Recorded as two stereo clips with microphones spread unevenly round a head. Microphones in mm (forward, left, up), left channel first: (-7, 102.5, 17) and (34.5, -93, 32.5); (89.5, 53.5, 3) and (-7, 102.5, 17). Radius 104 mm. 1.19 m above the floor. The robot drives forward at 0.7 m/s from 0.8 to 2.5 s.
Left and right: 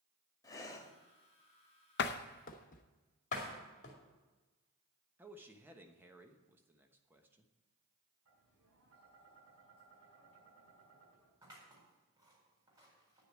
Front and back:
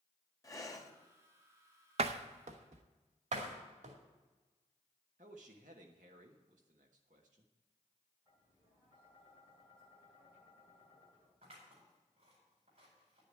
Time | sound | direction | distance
0.4 | breathing | 30° left | 1.3 m
2.0 | a door slam | 140° left | 0.7 m
3.3 | a door slam | 155° left | 2.5 m
5.2 | a man speaking | 160° right | 1.0 m
8.2 | tapping | 95° right | 6.5 m
11.4 | scissors | 150° right | 4 m